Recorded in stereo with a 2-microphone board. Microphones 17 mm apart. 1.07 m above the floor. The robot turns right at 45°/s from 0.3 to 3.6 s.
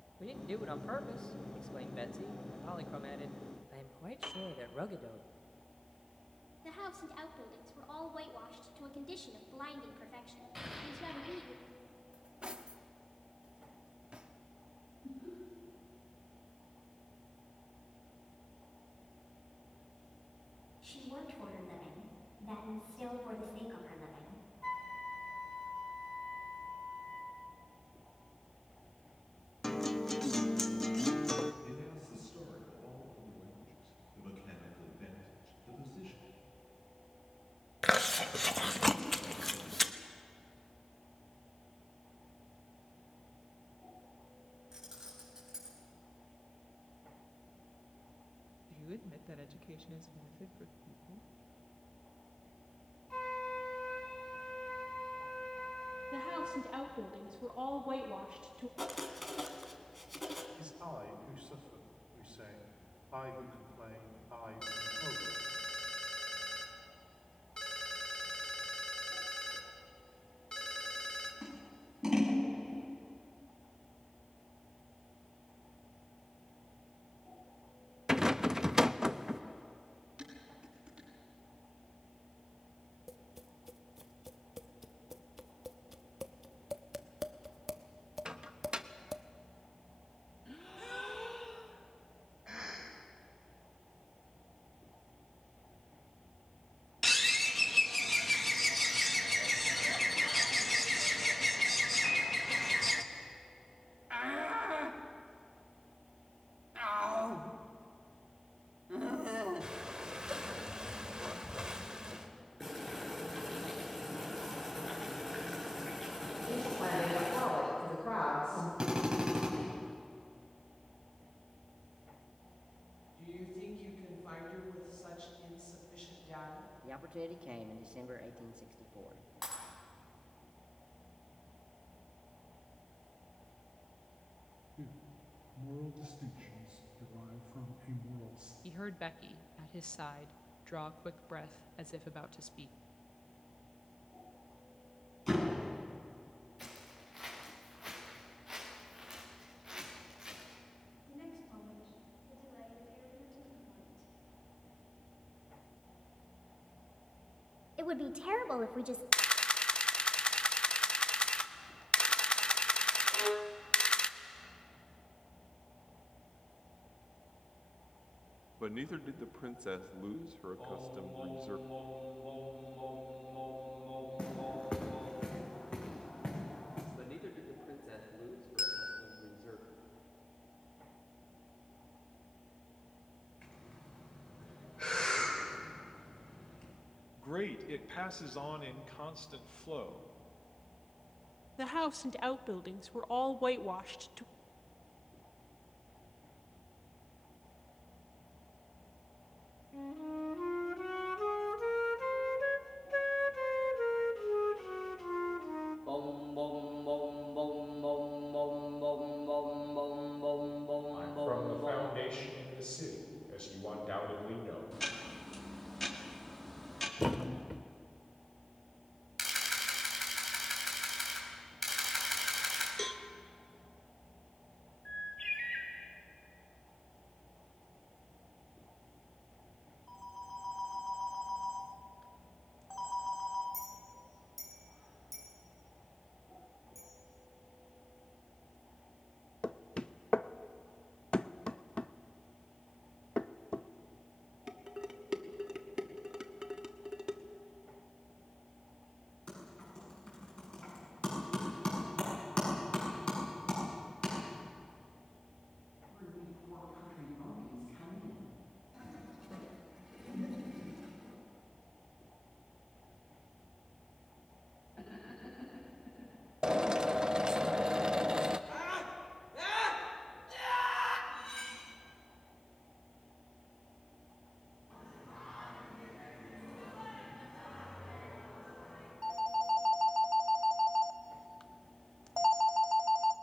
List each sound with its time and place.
0.2 s a man speaking: 20° left, 1.1 m; by 5.2 s 165° left, 1.1 m
4.2 s a piano: 65° right (ahead or behind), 2.5 m
6.6 s a woman speaking: 30° left (ahead or behind), 2.5 m
10.6 s an explosion: centre (ahead or behind), 6 m
12.1 s cutlery clinking: 70° right (ahead or behind), 1.2 m
15.0 s laughter: 85° left, 6.5 m
20.8 s a woman speaking: 25° left (ahead or behind), 9.5 m
24.6 s a flute: 35° left (ahead or behind), 4.5 m
29.6 s a guitar: 20° left (ahead or behind), 0.9 m
31.6 s a man speaking: 25° left (ahead or behind), 9.5 m
37.8 s chewing: 15° left (ahead or behind), 1.0 m
44.7 s keys jangling: 30° right (ahead or behind), 7.5 m
48.7 s a woman speaking: 60° right (ahead or behind), 1.1 m
53.1 s a flute: 55° left (ahead or behind), 2.5 m
56.1 s a woman speaking: 60° right (ahead or behind), 2 m
58.8 s writing: centre (ahead or behind), 2.5 m
60.6 s a man speaking: 80° right, 3.5 m
64.6 s a ringtone: 50° left (ahead or behind), 2.5 m
71.4 s scissors: 25° right (ahead or behind), 8 m
78.1 s a rattle: 30° right (ahead or behind), 0.5 m
80.2 s dishes clattering: 65° right (ahead or behind), 7 m
83.1 s tapping: 15° right (ahead or behind), 0.9 m
88.2 s a microwave: 55° right (ahead or behind), 1.0 m
90.5 s a gasp: 30° left (ahead or behind), 2 m
92.5 s a cough: 35° right (ahead or behind), 5 m
97.0 s a bird: 10° left (ahead or behind), 1.2 m
102.0 s a piano: 55° left (ahead or behind), 9 m
104.1 s a shout: 80° right, 2.5 m
109.6 s breathing: 45° right (ahead or behind), 2.5 m
112.6 s boiling: 15° left (ahead or behind), 9.5 m
116.5 s a woman speaking: 65° left (ahead or behind), 5.5 m
118.8 s a drill: 45° right (ahead or behind), 5 m
123.2 s a woman speaking: 75° left (ahead or behind), 9.5 m
126.8 s a man speaking: 75° right (ahead or behind), 1.8 m
129.4 s breaking glass: centre (ahead or behind), 6 m
134.8 s a man speaking: 80° right, 2 m
138.6 s a woman speaking: 55° left (ahead or behind), 0.7 m
145.3 s a door slam: 10° left (ahead or behind), 9 m
146.6 s footsteps: centre (ahead or behind), 5.5 m; by 150.6 s 30° right (ahead or behind), 6 m
151.0 s a woman speaking: 20° left (ahead or behind), 10 m
157.8 s a woman speaking: 70° right (ahead or behind), 1.1 m
159.1 s a camera shutter: 60° left (ahead or behind), 0.6 m
163.1 s a violin: 15° left (ahead or behind), 0.6 m
168.6 s a man speaking: 65° right (ahead or behind), 0.9 m
170.6 s singing: 50° left (ahead or behind), 6.5 m
174.2 s footsteps: 75° left (ahead or behind), 4 m; by 176.9 s 60° left (ahead or behind), 5.5 m
177.0 s a man speaking: 70° left (ahead or behind), 2.5 m
178.6 s a bell: 55° right (ahead or behind), 1.2 m
183.4 s breathing: 60° left (ahead or behind), 5 m
187.2 s a man speaking: 55° left (ahead or behind), 1.3 m
191.6 s a woman speaking: centre (ahead or behind), 0.5 m
199.7 s a flute: 15° left (ahead or behind), 0.9 m
205.9 s singing: 10° right (ahead or behind), 2 m
210.9 s a man speaking: 55° left (ahead or behind), 5.5 m
214.7 s ticking: 15° left (ahead or behind), 2.5 m
217.0 s a thud: 10° right (ahead or behind), 1.1 m
219.2 s a camera shutter: centre (ahead or behind), 5 m
222.8 s a cowbell: 10° left (ahead or behind), 1.2 m
224.8 s a bird: 60° left (ahead or behind), 3 m
229.9 s a phone ringing: 25° left (ahead or behind), 3 m
233.5 s a clink: 5° right (ahead or behind), 8 m
239.4 s knocking: 65° left (ahead or behind), 0.6 m
244.5 s dishes clattering: 40° right (ahead or behind), 1.2 m
249.3 s typing on a keyboard: 65° left (ahead or behind), 7.5 m
255.9 s a woman speaking: 75° left (ahead or behind), 9 m
258.7 s a toilet flushing: 15° right (ahead or behind), 9 m
264.8 s laughter: 75° left (ahead or behind), 5.5 m
266.4 s a drill: 40° right (ahead or behind), 0.9 m
268.5 s a scream: 25° left (ahead or behind), 4 m
271.1 s cutlery clinking: 70° left (ahead or behind), 8.5 m
274.7 s singing: 40° left (ahead or behind), 5 m
279.0 s a phone ringing: 45° left (ahead or behind), 0.9 m